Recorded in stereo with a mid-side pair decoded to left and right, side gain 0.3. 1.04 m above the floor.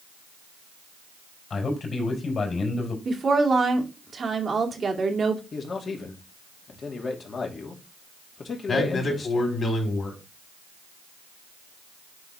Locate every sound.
1.5 s a man speaking: 60° left, 4 m
3.0 s a woman speaking: 60° right, 2.5 m
5.5 s a man speaking: 60° left, 2.5 m
8.7 s a man speaking: 60° left, 4 m